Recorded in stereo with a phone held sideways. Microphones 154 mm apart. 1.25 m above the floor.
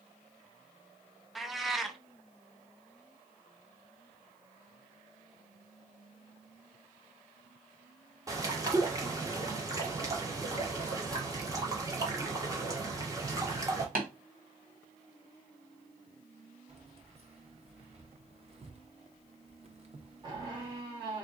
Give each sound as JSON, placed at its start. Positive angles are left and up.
{"t": 1.4, "sound": "a cat meowing", "side_deg": 0, "distance_m": 0.6}
{"t": 8.3, "sound": "a bird", "side_deg": -25, "distance_m": 1.2}
{"t": 13.9, "sound": "tapping", "side_deg": -65, "distance_m": 1.7}
{"t": 16.7, "sound": "keys jangling", "side_deg": -45, "distance_m": 0.8}
{"t": 20.2, "sound": "a squeak", "side_deg": -30, "distance_m": 1.8}